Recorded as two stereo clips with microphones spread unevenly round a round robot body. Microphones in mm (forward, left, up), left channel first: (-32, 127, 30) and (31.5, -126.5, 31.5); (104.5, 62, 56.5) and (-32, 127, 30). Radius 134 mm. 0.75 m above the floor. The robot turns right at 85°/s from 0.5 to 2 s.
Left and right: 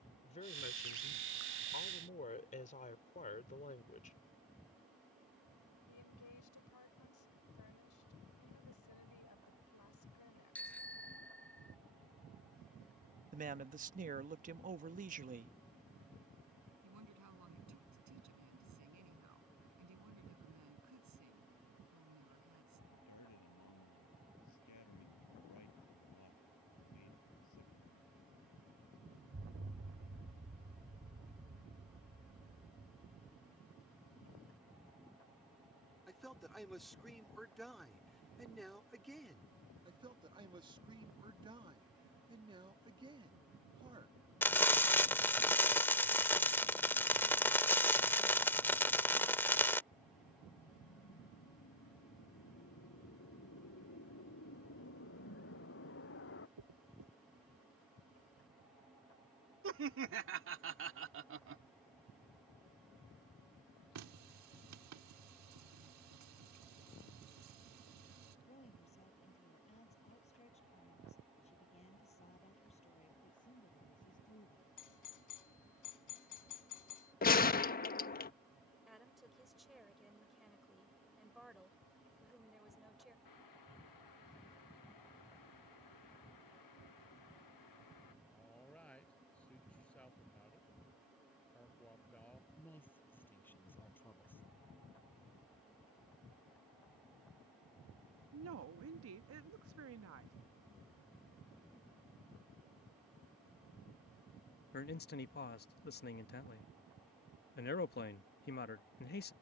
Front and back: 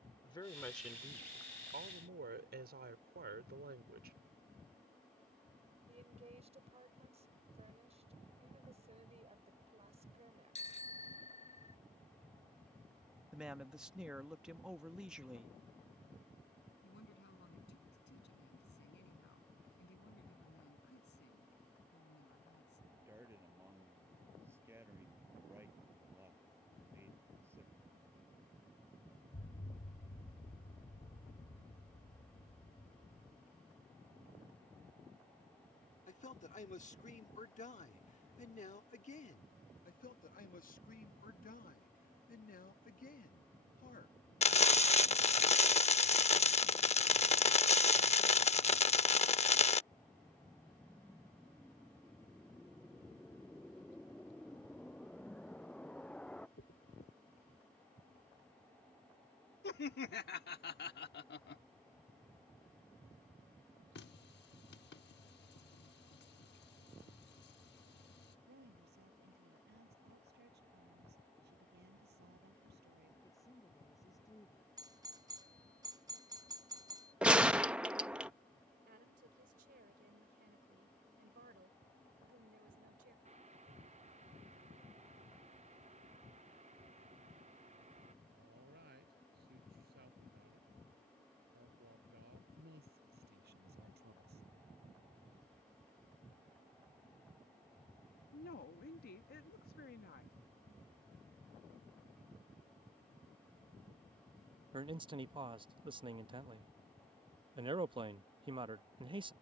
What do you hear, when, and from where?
0.2 s a woman speaking: 40° left; by 4.2 s 165° left
5.9 s a woman speaking: 110° left
10.6 s a bicycle bell: 20° left
13.3 s a man speaking: 130° right
16.8 s a woman speaking: 50° right
22.9 s a man speaking: 80° left
29.3 s an explosion: 35° right
36.1 s a man speaking: 15° left
39.9 s a man speaking: 5° right
44.4 s frying: 20° left
49.9 s a whoosh: 55° left
56.6 s a dropped coin: 60° right
59.6 s laughter: 35° right
64.0 s a running tap: 50° right
68.5 s a woman speaking: 170° left
73.2 s a woman speaking: 40° left
74.8 s a doorbell: 90° left
77.2 s a gunshot: 95° left
78.9 s a woman speaking: 165° right
83.2 s boiling: 110° left
88.2 s a man speaking: 170° right
92.6 s a man speaking: 175° right
98.3 s a woman speaking: 50° right
104.7 s a man speaking: 135° left